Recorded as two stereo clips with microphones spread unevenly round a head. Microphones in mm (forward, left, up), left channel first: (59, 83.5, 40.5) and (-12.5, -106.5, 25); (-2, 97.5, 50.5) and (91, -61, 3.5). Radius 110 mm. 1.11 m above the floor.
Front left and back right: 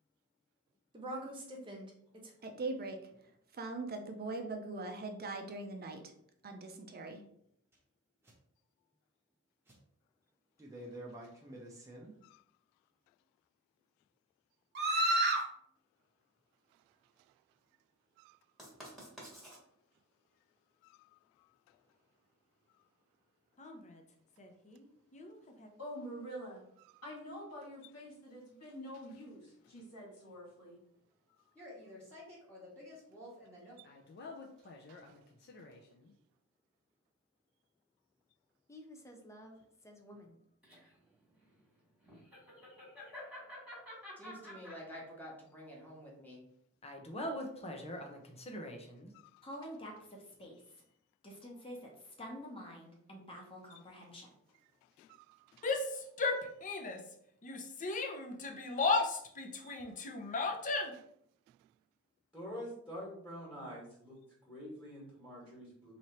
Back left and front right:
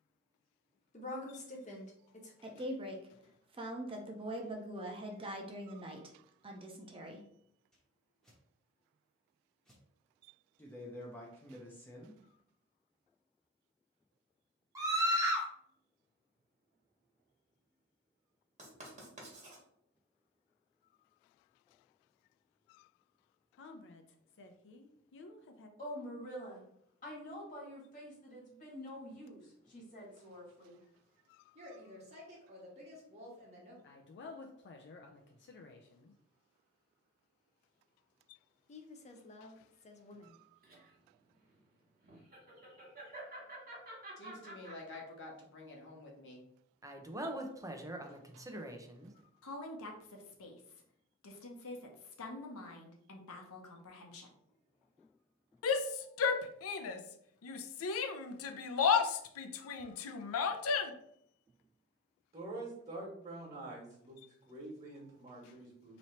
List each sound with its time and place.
0.9 s a woman speaking: straight behind, 0.8 m
2.4 s a woman speaking: 95° right, 0.7 m
7.7 s a whoosh: 170° left, 0.7 m
10.6 s a man speaking: 135° right, 0.6 m
14.8 s a scream: 120° right, 1.2 m
18.6 s writing: 20° right, 1.7 m
23.6 s a woman speaking: 120° left, 0.6 m
25.8 s a woman speaking: 70° left, 1.8 m
31.6 s a woman speaking: 15° right, 1.5 m
33.8 s a man speaking: 95° left, 0.5 m
38.7 s a woman speaking: 130° left, 0.5 m
40.6 s laughter: 20° right, 1.8 m
44.2 s a woman speaking: 155° left, 1.0 m
46.8 s a man speaking: 10° left, 0.8 m
49.4 s a woman speaking: 135° left, 0.9 m
55.6 s a shout: 125° left, 0.5 m
62.3 s a man speaking: 10° right, 1.7 m